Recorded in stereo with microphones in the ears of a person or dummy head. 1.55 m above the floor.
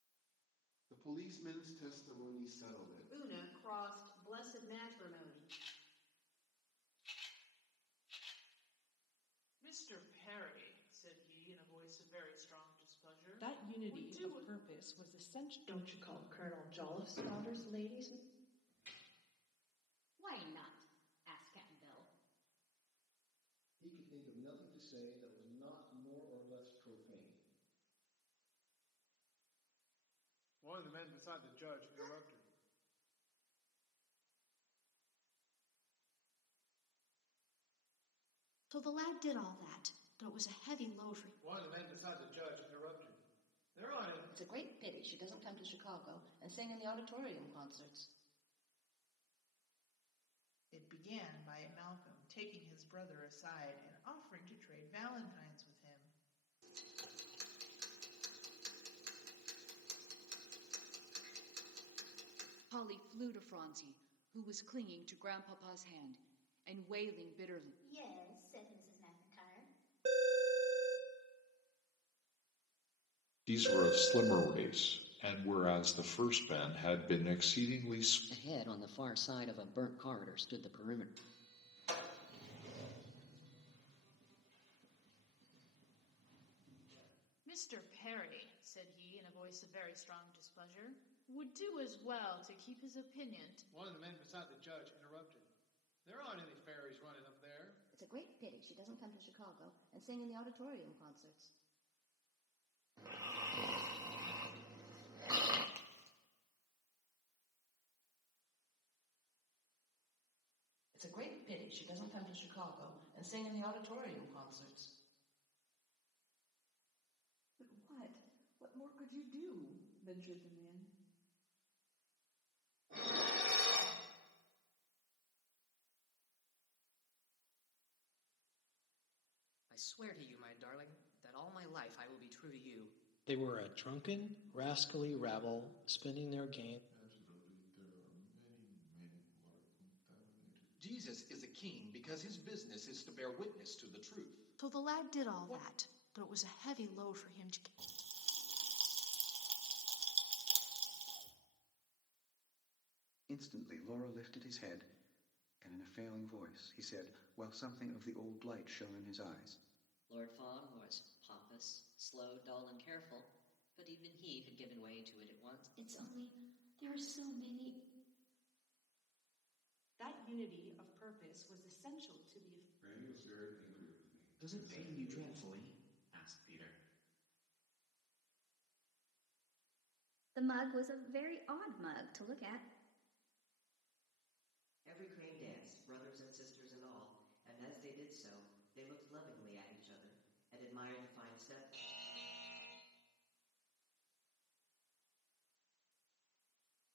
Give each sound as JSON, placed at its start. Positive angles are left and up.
{"t": 0.9, "sound": "a man speaking", "side_deg": -35, "distance_m": 1.0}
{"t": 3.1, "sound": "a woman speaking", "side_deg": 15, "distance_m": 3.0}
{"t": 5.5, "sound": "a camera shutter", "side_deg": 0, "distance_m": 1.8}
{"t": 9.6, "sound": "a woman speaking", "side_deg": 15, "distance_m": 2.0}
{"t": 13.4, "sound": "a woman speaking", "side_deg": 40, "distance_m": 1.0}
{"t": 15.7, "sound": "a woman speaking", "side_deg": 0, "distance_m": 2.0}
{"t": 17.2, "sound": "a cupboard door", "side_deg": -65, "distance_m": 4.5}
{"t": 20.2, "sound": "a woman speaking", "side_deg": -30, "distance_m": 1.3}
{"t": 23.8, "sound": "a man speaking", "side_deg": -65, "distance_m": 2.5}
{"t": 30.6, "sound": "a man speaking", "side_deg": 10, "distance_m": 1.0}
{"t": 32.0, "sound": "a gasp", "side_deg": -70, "distance_m": 2.5}
{"t": 38.7, "sound": "a woman speaking", "side_deg": 80, "distance_m": 0.9}
{"t": 41.4, "sound": "a man speaking", "side_deg": -55, "distance_m": 2.0}
{"t": 44.3, "sound": "a woman speaking", "side_deg": -25, "distance_m": 1.1}
{"t": 50.7, "sound": "a woman speaking", "side_deg": 50, "distance_m": 1.1}
{"t": 56.6, "sound": "ticking", "side_deg": -55, "distance_m": 1.2}
{"t": 62.7, "sound": "a woman speaking", "side_deg": -60, "distance_m": 0.6}
{"t": 67.8, "sound": "a woman speaking", "side_deg": 10, "distance_m": 2.5}
{"t": 70.0, "sound": "a phone ringing", "side_deg": -35, "distance_m": 0.8}
{"t": 73.5, "sound": "a man speaking", "side_deg": 30, "distance_m": 0.7}
{"t": 78.3, "sound": "a man speaking", "side_deg": 30, "distance_m": 0.6}
{"t": 81.2, "sound": "a sliding door", "side_deg": -60, "distance_m": 3.0}
{"t": 87.5, "sound": "a woman speaking", "side_deg": 50, "distance_m": 0.6}
{"t": 93.7, "sound": "a man speaking", "side_deg": -5, "distance_m": 1.4}
{"t": 97.9, "sound": "a woman speaking", "side_deg": -25, "distance_m": 0.5}
{"t": 103.0, "sound": "snoring", "side_deg": -25, "distance_m": 0.7}
{"t": 105.8, "sound": "a crack", "side_deg": -15, "distance_m": 0.9}
{"t": 110.9, "sound": "a woman speaking", "side_deg": -30, "distance_m": 3.0}
{"t": 117.6, "sound": "a woman speaking", "side_deg": -10, "distance_m": 1.1}
{"t": 122.9, "sound": "dishes clattering", "side_deg": -60, "distance_m": 2.5}
{"t": 129.7, "sound": "a man speaking", "side_deg": 75, "distance_m": 0.7}
{"t": 133.3, "sound": "a man speaking", "side_deg": 35, "distance_m": 0.5}
{"t": 136.9, "sound": "a man speaking", "side_deg": -70, "distance_m": 4.0}
{"t": 140.8, "sound": "a man speaking", "side_deg": 5, "distance_m": 1.3}
{"t": 144.6, "sound": "a woman speaking", "side_deg": 75, "distance_m": 0.5}
{"t": 147.8, "sound": "a pop", "side_deg": -40, "distance_m": 1.0}
{"t": 153.3, "sound": "a man speaking", "side_deg": 5, "distance_m": 0.8}
{"t": 160.1, "sound": "a man speaking", "side_deg": 40, "distance_m": 1.1}
{"t": 165.8, "sound": "a woman speaking", "side_deg": -30, "distance_m": 1.7}
{"t": 170.0, "sound": "a woman speaking", "side_deg": -5, "distance_m": 2.5}
{"t": 172.8, "sound": "a man speaking", "side_deg": -75, "distance_m": 4.5}
{"t": 174.4, "sound": "a man speaking", "side_deg": -35, "distance_m": 3.0}
{"t": 180.4, "sound": "a woman speaking", "side_deg": -75, "distance_m": 0.6}
{"t": 184.8, "sound": "a man speaking", "side_deg": -40, "distance_m": 3.5}
{"t": 191.7, "sound": "a buzzer", "side_deg": -80, "distance_m": 1.7}